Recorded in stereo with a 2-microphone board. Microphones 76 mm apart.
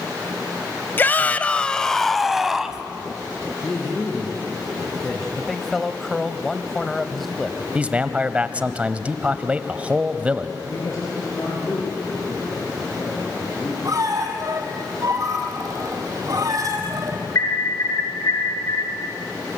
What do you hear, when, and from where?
1.0 s a shout: 25° left (ahead or behind), 1.0 m; by 2.8 s 10° right (ahead or behind), 1.4 m
3.6 s a man speaking: 5° left (ahead or behind), 3.5 m
5.4 s a man speaking: centre (ahead or behind), 1.0 m
7.8 s a man speaking: 15° right (ahead or behind), 1.0 m
10.7 s a man speaking: 40° left (ahead or behind), 5.5 m
13.8 s a squeak: 50° right (ahead or behind), 3 m
17.4 s an alarm: 45° left (ahead or behind), 4.5 m